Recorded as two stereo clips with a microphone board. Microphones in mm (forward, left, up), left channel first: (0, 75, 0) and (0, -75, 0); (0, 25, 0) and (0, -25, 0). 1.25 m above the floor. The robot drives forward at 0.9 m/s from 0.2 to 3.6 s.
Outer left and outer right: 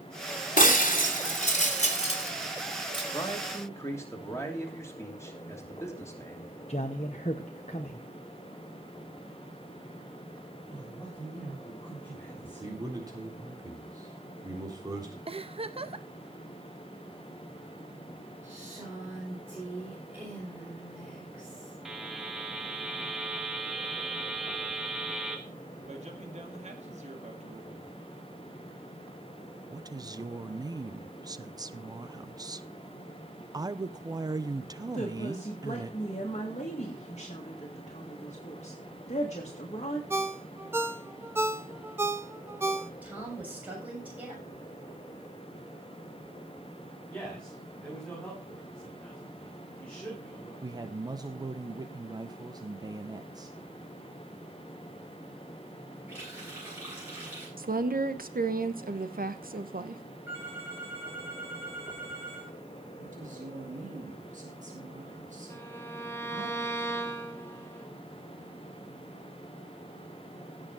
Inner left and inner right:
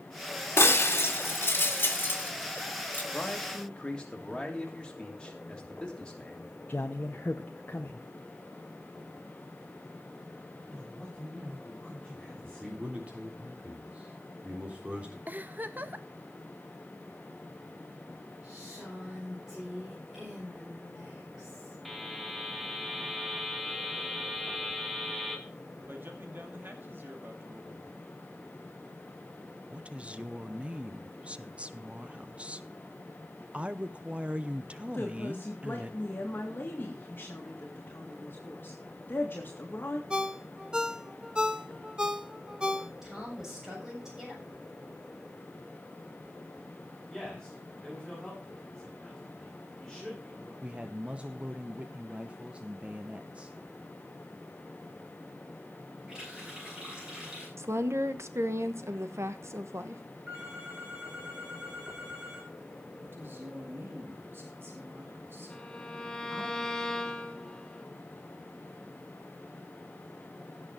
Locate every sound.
0.6 s breaking glass: 60° left (ahead or behind), 1.9 m; by 3.0 s 35° left (ahead or behind), 3 m
3.1 s a man speaking: 20° left (ahead or behind), 2.5 m
6.7 s a man speaking: 50° left (ahead or behind), 0.9 m
10.7 s a man speaking: 15° left (ahead or behind), 5.5 m
12.4 s a man speaking: 25° right (ahead or behind), 3.5 m
15.3 s a giggle: 40° right (ahead or behind), 0.7 m
18.4 s a woman speaking: 15° right (ahead or behind), 4.5 m
21.9 s a buzzer: 5° right (ahead or behind), 1.7 m
25.9 s a man speaking: 50° right (ahead or behind), 2.5 m
29.7 s a woman speaking: 25° right (ahead or behind), 0.6 m
34.9 s a woman speaking: 50° left (ahead or behind), 2.0 m
40.1 s a ringtone: 15° right (ahead or behind), 0.7 m
43.0 s a woman speaking: 10° right (ahead or behind), 7 m
47.1 s a man speaking: 5° left (ahead or behind), 7 m
50.6 s a man speaking: 25° right (ahead or behind), 0.7 m
56.1 s a running tap: 15° right (ahead or behind), 9.5 m
57.6 s a woman speaking: 75° right (ahead or behind), 1.0 m
60.3 s a phone ringing: 15° right (ahead or behind), 7 m
63.0 s a woman speaking: 55° right (ahead or behind), 2 m
65.5 s a violin: 15° left (ahead or behind), 1.2 m